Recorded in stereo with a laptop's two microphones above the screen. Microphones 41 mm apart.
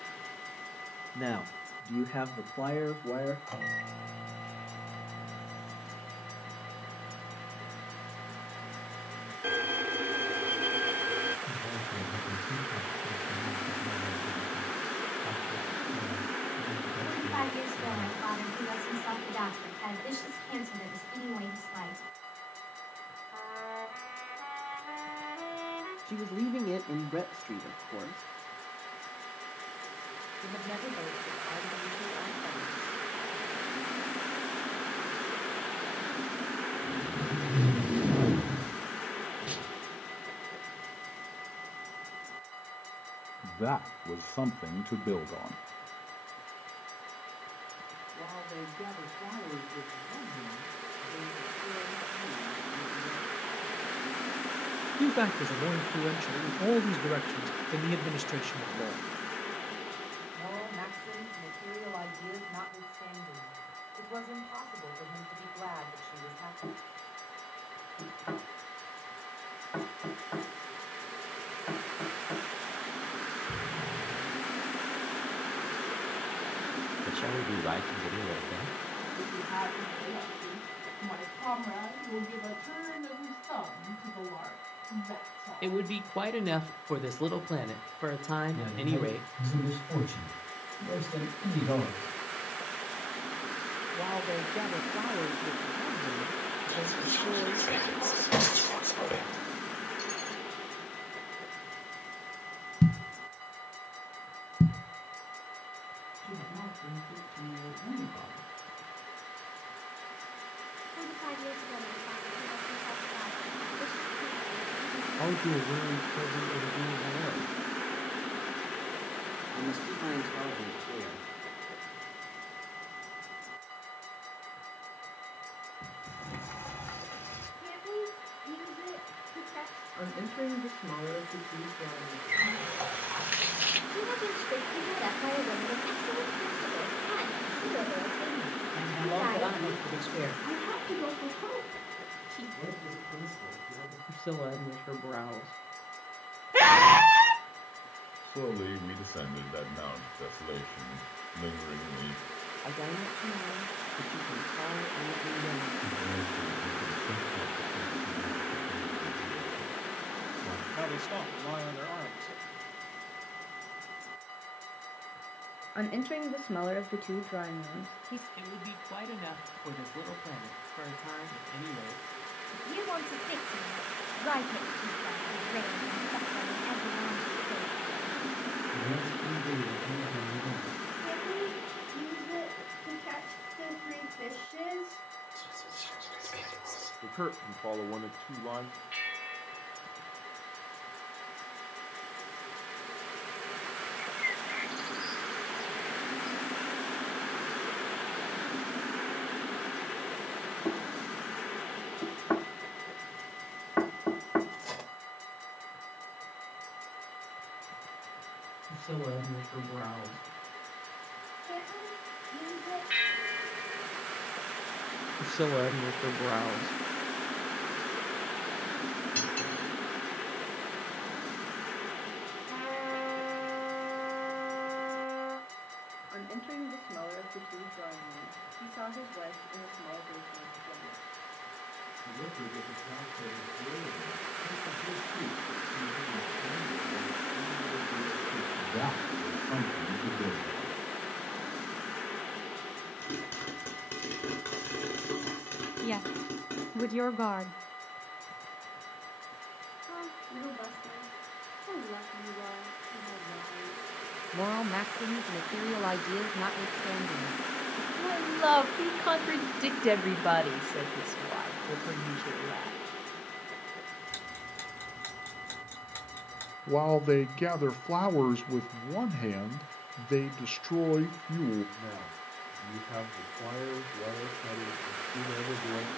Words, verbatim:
Now, do you have the plier wire? thirty-five years ago, my father, who was himself a doctor, had a vicious cancer that was eating away his life. She was leaving it in Brett Street, of course. We have never boasted our beauty or cleverness. That was something to build on. While they gather flowers with one hand, they spread news with the other. Few factors are more influential in all these directions than the administration of law. Moral maxims, material ideas notwithstanding, it was impossible for him to be glad that she was happy. And shall we be right in getting rid of him? If you have him elected, my comrade will give a turn of his thumb to the lark. That's all. It would be quite enough for this little planet, for a time at any rate. Is a misfortune, worse than any dog's. While they gather flowers with one hand, they destroy... She had not been fit to marry anybody. forty-five years ago, my father, who was himself a doctor, had a vicious cancer that was eating... How's your very clever and agreeable wife? I must keep my intelligence clear. Can't we use it to catch... I'm entering the smaller of the two drawing room. You have been strictly brought up by a woman of excellent principles and considerable attainments. And how long could I hope to be spared? I have to go for help. She... When is it permissible to have this... Priscilla knit her brows. Slowly we descended that mount of desolation, lingeringly. I dine out tomorrow, but you can call and let me know. Imperative with a teacup across the back of the older vehicle. Watch. Now they stop and lie on their arms. On entering the smaller of the two drawing rooms, he... It would be quite enough for this little planet, for a time at any rate. If you want to speak to me, write it, he said, with rage and suffering in every line of his face. Let him do whatever you want. Can't we use it to catch the three fishes? The Kurt can follow one of two lines. Priscilla knit her brows. Can't we use it? Priscilla knit her brows. On entering the smaller of the two drawing rooms, he saw his wife in a small group near the piano. The workers at the cafe bored me. Make a good soup. Easy and tender like any other real soup. That was something to build on. Yes, with your guard. Ah, little bustlers. How lucky you are, and how wise. Moral maxims, material ideas notwithstanding. My love, you contradict everybody, said his wife with her usual laugh. While they gather flowers with one hand, they destroy fuel. Now, do you have the plier, wire cutter, and screwdriver drawer?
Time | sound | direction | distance
1.1 | a man speaking | 20° left (ahead or behind) | 0.6 m
3.5 | a microwave | 15° right (ahead or behind) | 0.8 m
9.4 | a violin | 65° right (ahead or behind) | 0.9 m
11.5 | a man speaking | 85° right | 3.5 m
17.1 | a woman speaking | 45° left (ahead or behind) | 5 m
23.3 | a trumpet | 75° right (ahead or behind) | 2.5 m
26.1 | a man speaking | centre (ahead or behind) | 1.0 m
30.4 | a woman speaking | 55° right (ahead or behind) | 2 m
36.8 | tape being pulled | 30° right (ahead or behind) | 1.2 m
43.4 | a man speaking | 60° left (ahead or behind) | 0.6 m
48.1 | a man speaking | 35° right (ahead or behind) | 1.7 m
55.0 | a man speaking | 5° left (ahead or behind) | 0.8 m
60.4 | a woman speaking | 70° right (ahead or behind) | 4 m
66.6 | knocking | 50° left (ahead or behind) | 4.5 m
73.5 | an explosion | 60° left (ahead or behind) | 5.5 m
77.0 | a man speaking | 20° right (ahead or behind) | 0.5 m
79.2 | a woman speaking | 55° left (ahead or behind) | 6 m
85.6 | a man speaking | 15° right (ahead or behind) | 0.9 m
88.5 | a man speaking | 50° left (ahead or behind) | 6.5 m
93.9 | a man speaking | 50° right (ahead or behind) | 0.6 m
96.7 | whispering | 60° left (ahead or behind) | 1.3 m
98.3 | breaking glass | 30° left (ahead or behind) | 4 m
102.8 | a thud | 15° left (ahead or behind) | 0.9 m
106.2 | a woman speaking | 30° left (ahead or behind) | 5.5 m
111.0 | a woman speaking | centre (ahead or behind) | 1.8 m
115.2 | a man speaking | 50° left (ahead or behind) | 0.7 m
119.5 | a man speaking | 35° right (ahead or behind) | 2 m
125.8 | a sliding door | 70° left (ahead or behind) | 1.3 m
127.6 | a woman speaking | centre (ahead or behind) | 1.9 m
130.0 | a woman speaking | 25° left (ahead or behind) | 1.7 m
132.3 | a running tap | 50° right (ahead or behind) | 1.0 m
133.9 | a woman speaking | 50° right (ahead or behind) | 3.5 m
138.7 | a man speaking | 5° right (ahead or behind) | 1.7 m
140.4 | a woman speaking | 15° right (ahead or behind) | 2 m
142.6 | a man speaking | 55° left (ahead or behind) | 6 m
144.1 | a woman speaking | 30° left (ahead or behind) | 0.8 m
146.5 | a scream | 60° right (ahead or behind) | 1.7 m
148.2 | a man speaking | 65° left (ahead or behind) | 1.2 m
152.6 | a woman speaking | 60° right (ahead or behind) | 0.8 m
155.8 | a man speaking | 60° right (ahead or behind) | 1.6 m
160.8 | a man speaking | 10° right (ahead or behind) | 1.2 m
165.8 | a woman speaking | 35° left (ahead or behind) | 0.8 m
168.4 | a man speaking | 60° left (ahead or behind) | 1.3 m
172.5 | a woman speaking | 50° left (ahead or behind) | 1.2 m
178.7 | a man speaking | 35° left (ahead or behind) | 6 m
181.0 | a woman speaking | 30° left (ahead or behind) | 3 m
185.3 | whispering | 55° right (ahead or behind) | 3.5 m
187.0 | a man speaking | 30° right (ahead or behind) | 0.8 m
188.9 | a bell | 45° right (ahead or behind) | 1.6 m
194.0 | a bird | 10° right (ahead or behind) | 1.1 m
200.7 | knocking | 75° left (ahead or behind) | 1.3 m
204.5 | cutlery clinking | 5° left (ahead or behind) | 2.0 m
208.7 | a woman speaking | 25° left (ahead or behind) | 5 m
211.5 | a woman speaking | 60° left (ahead or behind) | 6.5 m
212.9 | a bell | 30° right (ahead or behind) | 3 m
215.2 | a woman speaking | centre (ahead or behind) | 0.5 m
219.2 | cutlery clinking | 45° left (ahead or behind) | 6.5 m
222.5 | a trumpet | 65° left (ahead or behind) | 5.5 m
226.1 | a woman speaking | 40° right (ahead or behind) | 1.9 m
232.1 | a man speaking | 50° left (ahead or behind) | 6 m
238.6 | a man speaking | 45° left (ahead or behind) | 1.7 m
243.0 | a pop | 60° left (ahead or behind) | 3 m
245.8 | a woman speaking | 30° left (ahead or behind) | 0.7 m
249.9 | a woman speaking | 55° left (ahead or behind) | 2 m
254.3 | a woman speaking | centre (ahead or behind) | 0.6 m
258.0 | a woman speaking | 25° right (ahead or behind) | 0.8 m
264.1 | ticking | 60° left (ahead or behind) | 2.5 m
266.7 | a man speaking | 25° left (ahead or behind) | 0.5 m
271.8 | a man speaking | 70° right (ahead or behind) | 1.8 m